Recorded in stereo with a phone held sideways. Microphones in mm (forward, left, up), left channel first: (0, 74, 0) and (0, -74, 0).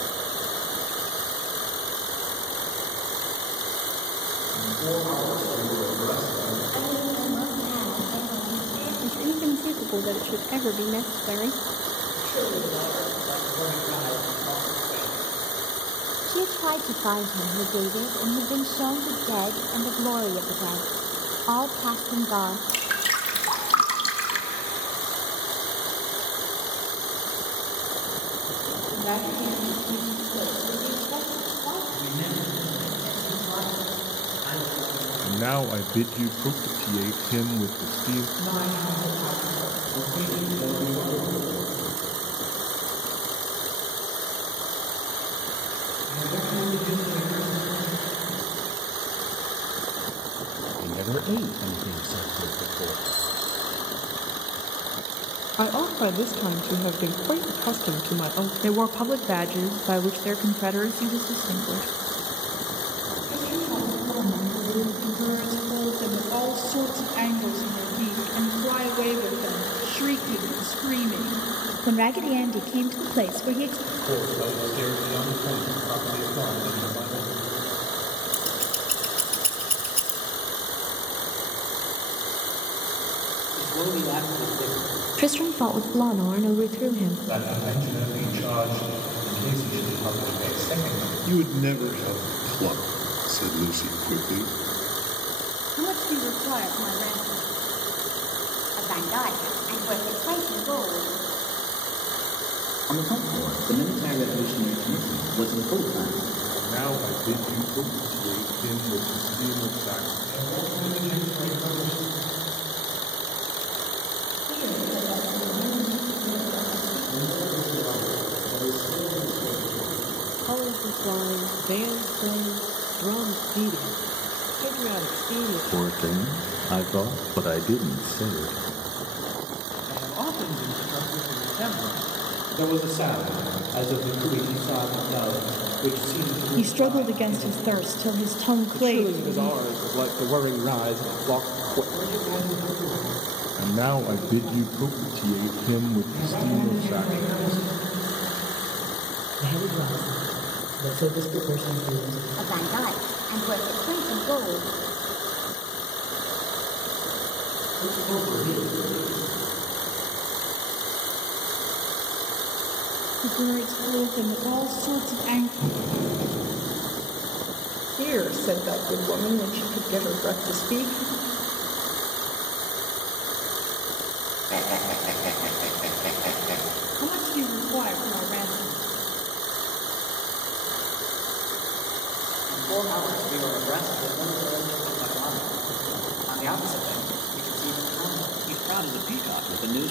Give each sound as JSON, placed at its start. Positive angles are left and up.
{"t": 4.5, "sound": "a man speaking", "side_deg": 60, "distance_m": 9.0}
{"t": 6.7, "sound": "a woman speaking", "side_deg": 45, "distance_m": 5.0}
{"t": 9.0, "sound": "a woman speaking", "side_deg": -15, "distance_m": 0.7}
{"t": 12.2, "sound": "a man speaking", "side_deg": 85, "distance_m": 5.0}
{"t": 16.3, "sound": "a woman speaking", "side_deg": -25, "distance_m": 0.6}
{"t": 22.7, "sound": "dripping", "side_deg": 40, "distance_m": 2.0}
{"t": 28.9, "sound": "a woman speaking", "side_deg": 30, "distance_m": 3.5}
{"t": 31.9, "sound": "a man speaking", "side_deg": 75, "distance_m": 9.0}
{"t": 35.2, "sound": "a man speaking", "side_deg": 10, "distance_m": 0.5}
{"t": 38.4, "sound": "a woman speaking", "side_deg": 80, "distance_m": 3.5}
{"t": 39.9, "sound": "a man speaking", "side_deg": 20, "distance_m": 7.5}
{"t": 46.1, "sound": "a man speaking", "side_deg": 65, "distance_m": 7.5}
{"t": 50.8, "sound": "a woman speaking", "side_deg": -35, "distance_m": 0.7}
{"t": 53.0, "sound": "a bell", "side_deg": 70, "distance_m": 8.0}
{"t": 55.6, "sound": "a woman speaking", "side_deg": 40, "distance_m": 0.7}
{"t": 58.6, "sound": "a woman speaking", "side_deg": -10, "distance_m": 0.7}
{"t": 63.3, "sound": "a woman speaking", "side_deg": 40, "distance_m": 4.5}
{"t": 65.0, "sound": "a woman speaking", "side_deg": -60, "distance_m": 1.8}
{"t": 71.9, "sound": "a woman speaking", "side_deg": -65, "distance_m": 0.8}
{"t": 73.9, "sound": "a man speaking", "side_deg": -10, "distance_m": 4.0}
{"t": 78.3, "sound": "scissors", "side_deg": -45, "distance_m": 4.0}
{"t": 83.6, "sound": "a man speaking", "side_deg": 50, "distance_m": 2.5}
{"t": 85.2, "sound": "a woman speaking", "side_deg": -5, "distance_m": 0.9}
{"t": 87.3, "sound": "a man speaking", "side_deg": -25, "distance_m": 4.5}
{"t": 91.3, "sound": "a man speaking", "side_deg": -70, "distance_m": 1.2}
{"t": 95.8, "sound": "a woman speaking", "side_deg": -10, "distance_m": 1.0}
{"t": 98.8, "sound": "a woman speaking", "side_deg": 20, "distance_m": 2.5}
{"t": 102.9, "sound": "a man speaking", "side_deg": 25, "distance_m": 1.7}
{"t": 106.5, "sound": "a man speaking", "side_deg": 25, "distance_m": 1.8}
{"t": 110.2, "sound": "a man speaking", "side_deg": 60, "distance_m": 5.5}
{"t": 114.5, "sound": "a woman speaking", "side_deg": 60, "distance_m": 4.0}
{"t": 117.1, "sound": "a man speaking", "side_deg": 40, "distance_m": 8.0}
{"t": 120.5, "sound": "a woman speaking", "side_deg": -40, "distance_m": 0.7}
{"t": 125.7, "sound": "a man speaking", "side_deg": 10, "distance_m": 0.7}
{"t": 129.9, "sound": "a man speaking", "side_deg": 5, "distance_m": 1.7}
{"t": 132.6, "sound": "a man speaking", "side_deg": 55, "distance_m": 3.0}
{"t": 136.6, "sound": "a woman speaking", "side_deg": -50, "distance_m": 0.8}
{"t": 138.7, "sound": "a man speaking", "side_deg": -40, "distance_m": 0.9}
{"t": 141.9, "sound": "a man speaking", "side_deg": 25, "distance_m": 3.0}
{"t": 143.6, "sound": "a man speaking", "side_deg": -30, "distance_m": 0.9}
{"t": 146.1, "sound": "a man speaking", "side_deg": 70, "distance_m": 7.0}
{"t": 149.4, "sound": "a man speaking", "side_deg": -65, "distance_m": 3.5}
{"t": 152.4, "sound": "a woman speaking", "side_deg": 25, "distance_m": 1.3}
{"t": 157.8, "sound": "a man speaking", "side_deg": 80, "distance_m": 6.5}
{"t": 163.2, "sound": "a woman speaking", "side_deg": -55, "distance_m": 1.1}
{"t": 165.6, "sound": "crumpling", "side_deg": 50, "distance_m": 8.0}
{"t": 168.0, "sound": "a woman speaking", "side_deg": -5, "distance_m": 1.3}
{"t": 174.5, "sound": "a squeak", "side_deg": 50, "distance_m": 3.5}
{"t": 177.0, "sound": "a woman speaking", "side_deg": 55, "distance_m": 1.8}
{"t": 182.5, "sound": "a man speaking", "side_deg": 45, "distance_m": 2.5}
{"t": 188.5, "sound": "a man speaking", "side_deg": -70, "distance_m": 1.0}